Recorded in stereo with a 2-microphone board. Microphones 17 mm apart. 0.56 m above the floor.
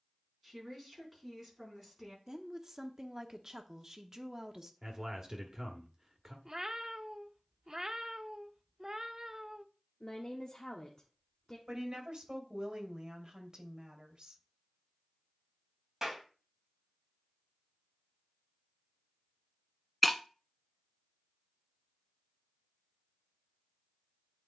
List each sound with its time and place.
0.4 s a woman speaking: centre (ahead or behind), 4 m
2.3 s a woman speaking: 25° right (ahead or behind), 0.8 m
4.8 s a man speaking: 30° right (ahead or behind), 1.2 m
6.5 s a cat meowing: 35° right (ahead or behind), 0.5 m
10.0 s a woman speaking: 45° left (ahead or behind), 1.1 m
11.7 s a woman speaking: 40° right (ahead or behind), 3 m
16.0 s a clap: 15° right (ahead or behind), 3 m
20.0 s breaking glass: 5° left (ahead or behind), 0.8 m